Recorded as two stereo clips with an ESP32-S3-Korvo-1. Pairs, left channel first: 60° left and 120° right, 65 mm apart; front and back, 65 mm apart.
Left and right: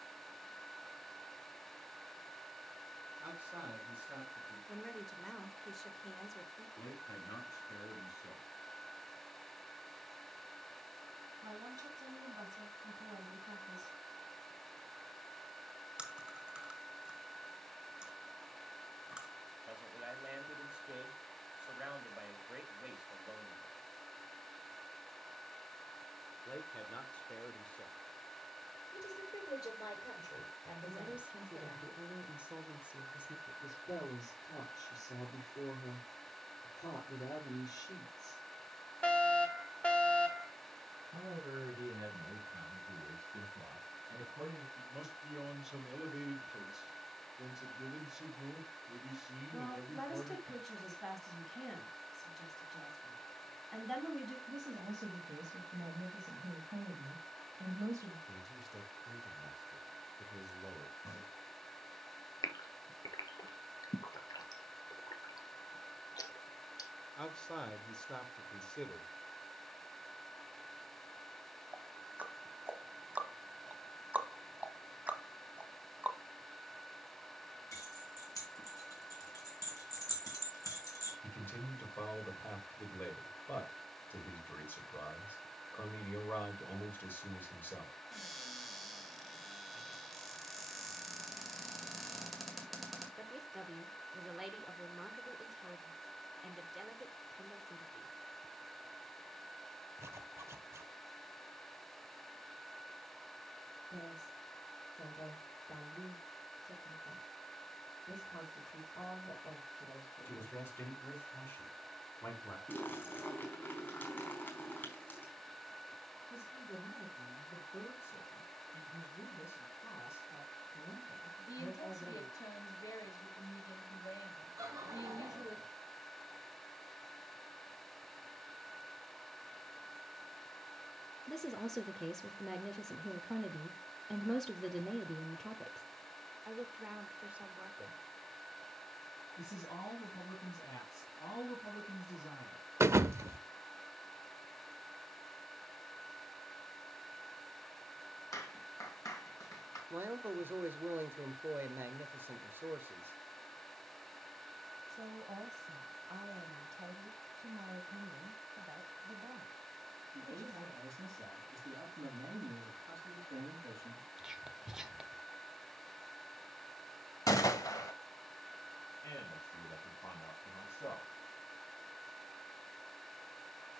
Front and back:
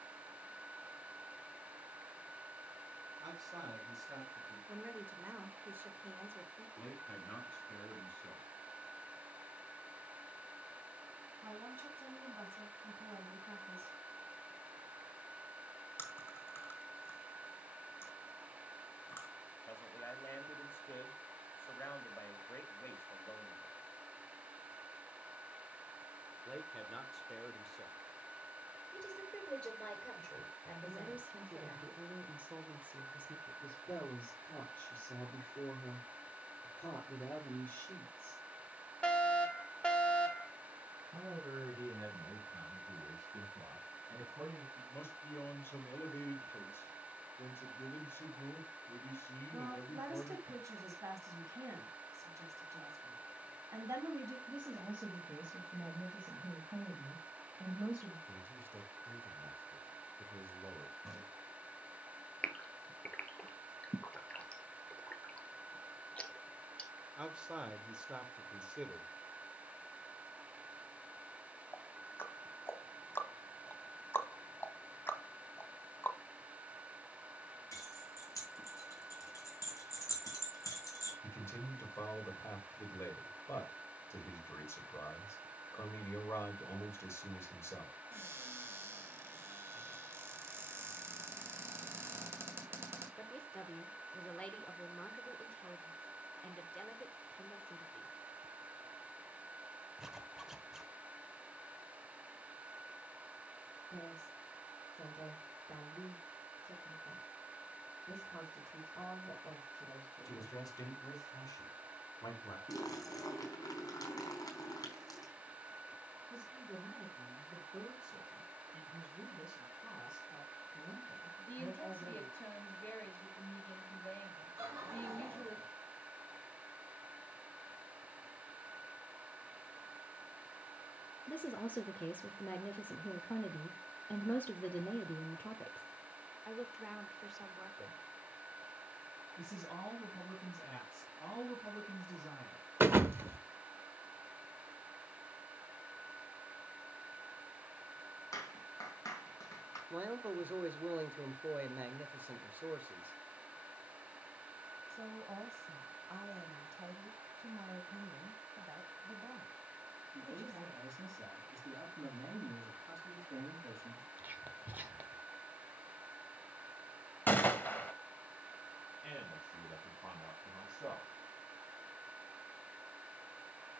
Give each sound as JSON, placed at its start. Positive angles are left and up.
{"t": 3.2, "sound": "a man speaking", "azimuth_deg": 175, "distance_m": 5.5}
{"t": 4.7, "sound": "a woman speaking", "azimuth_deg": 145, "distance_m": 1.5}
{"t": 6.8, "sound": "a man speaking", "azimuth_deg": 70, "distance_m": 4.0}
{"t": 11.4, "sound": "a woman speaking", "azimuth_deg": -130, "distance_m": 4.0}
{"t": 16.0, "sound": "chewing", "azimuth_deg": -45, "distance_m": 2.0}
{"t": 19.7, "sound": "a man speaking", "azimuth_deg": -45, "distance_m": 1.5}
{"t": 26.4, "sound": "a man speaking", "azimuth_deg": 95, "distance_m": 1.3}
{"t": 28.9, "sound": "a woman speaking", "azimuth_deg": 70, "distance_m": 6.0}
{"t": 30.8, "sound": "a woman speaking", "azimuth_deg": -160, "distance_m": 1.2}
{"t": 33.5, "sound": "a woman speaking", "azimuth_deg": 65, "distance_m": 5.5}
{"t": 39.0, "sound": "a fire alarm", "azimuth_deg": 40, "distance_m": 1.8}
{"t": 41.1, "sound": "a man speaking", "azimuth_deg": -150, "distance_m": 2.5}
{"t": 44.8, "sound": "a man speaking", "azimuth_deg": -35, "distance_m": 1.7}
{"t": 49.5, "sound": "a woman speaking", "azimuth_deg": 150, "distance_m": 3.5}
{"t": 54.5, "sound": "a woman speaking", "azimuth_deg": -115, "distance_m": 1.9}
{"t": 58.3, "sound": "a man speaking", "azimuth_deg": 155, "distance_m": 1.2}
{"t": 61.0, "sound": "a crack", "azimuth_deg": 90, "distance_m": 3.0}
{"t": 62.4, "sound": "a gasp", "azimuth_deg": 75, "distance_m": 1.1}
{"t": 67.2, "sound": "a man speaking", "azimuth_deg": 130, "distance_m": 1.2}
{"t": 71.7, "sound": "ticking", "azimuth_deg": -55, "distance_m": 1.1}
{"t": 77.7, "sound": "keys jangling", "azimuth_deg": 35, "distance_m": 4.0}
{"t": 81.2, "sound": "a man speaking", "azimuth_deg": 20, "distance_m": 1.9}
{"t": 88.1, "sound": "a cupboard door", "azimuth_deg": 150, "distance_m": 2.0}
{"t": 93.2, "sound": "a woman speaking", "azimuth_deg": -35, "distance_m": 1.3}
{"t": 100.0, "sound": "a zipper", "azimuth_deg": -100, "distance_m": 1.0}
{"t": 103.9, "sound": "a woman speaking", "azimuth_deg": 75, "distance_m": 5.5}
{"t": 110.2, "sound": "a man speaking", "azimuth_deg": 10, "distance_m": 3.5}
{"t": 112.7, "sound": "a splash", "azimuth_deg": 5, "distance_m": 4.0}
{"t": 116.3, "sound": "a man speaking", "azimuth_deg": 105, "distance_m": 3.5}
{"t": 121.4, "sound": "a woman speaking", "azimuth_deg": 60, "distance_m": 2.5}
{"t": 124.6, "sound": "laughter", "azimuth_deg": -150, "distance_m": 5.0}
{"t": 131.3, "sound": "a woman speaking", "azimuth_deg": -20, "distance_m": 0.8}
{"t": 136.4, "sound": "a woman speaking", "azimuth_deg": -95, "distance_m": 0.8}
{"t": 139.4, "sound": "a man speaking", "azimuth_deg": 65, "distance_m": 4.0}
{"t": 142.8, "sound": "a thud", "azimuth_deg": -140, "distance_m": 0.5}
{"t": 148.3, "sound": "a clap", "azimuth_deg": 30, "distance_m": 3.5}
{"t": 149.9, "sound": "a man speaking", "azimuth_deg": -140, "distance_m": 0.9}
{"t": 154.9, "sound": "a woman speaking", "azimuth_deg": -135, "distance_m": 2.0}
{"t": 160.1, "sound": "a man speaking", "azimuth_deg": -150, "distance_m": 4.5}
{"t": 164.2, "sound": "whispering", "azimuth_deg": 165, "distance_m": 1.1}
{"t": 167.3, "sound": "a gunshot", "azimuth_deg": 60, "distance_m": 1.1}
{"t": 169.0, "sound": "a man speaking", "azimuth_deg": 95, "distance_m": 2.5}